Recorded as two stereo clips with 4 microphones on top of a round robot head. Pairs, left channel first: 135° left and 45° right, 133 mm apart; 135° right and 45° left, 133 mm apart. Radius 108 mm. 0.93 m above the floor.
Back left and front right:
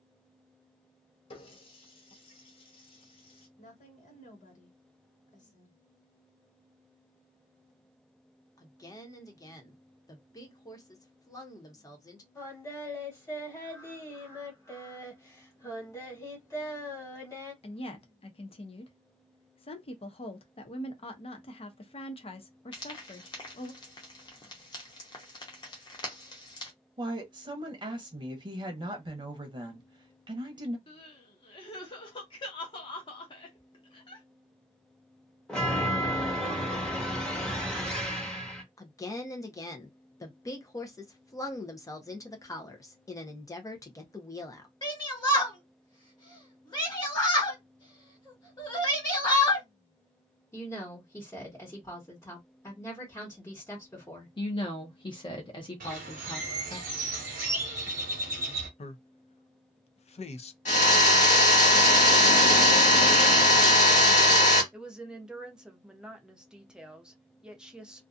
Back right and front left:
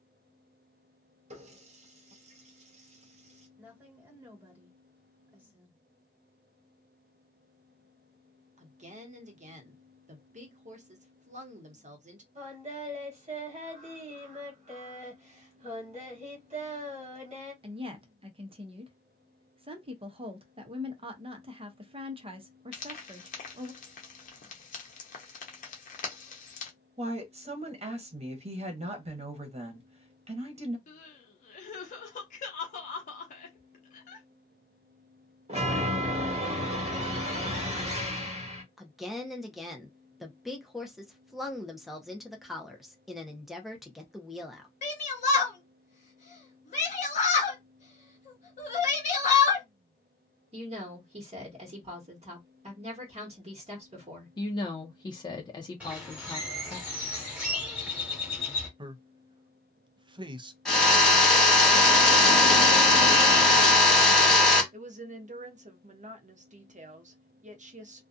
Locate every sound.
1.3 s a running tap: 85° left, 0.7 m
3.6 s a woman speaking: 120° left, 1.3 m
8.6 s a woman speaking: 75° left, 1.0 m
12.3 s singing: 70° left, 1.3 m
17.6 s a woman speaking: 90° left, 0.8 m
22.7 s frying: 165° right, 0.7 m
27.0 s a woman speaking: 10° left, 0.8 m
30.9 s crying: 170° right, 0.7 m
35.5 s a chime: 55° left, 1.3 m
38.8 s a woman speaking: 130° left, 0.7 m
44.8 s a shout: 160° right, 1.4 m
50.5 s a woman speaking: 65° left, 1.2 m
54.4 s a woman speaking: 175° left, 0.7 m
55.8 s a bird: 35° right, 0.9 m
58.8 s a man speaking: 100° left, 0.5 m
60.6 s a drill: 140° left, 1.6 m
64.7 s a woman speaking: 40° left, 0.8 m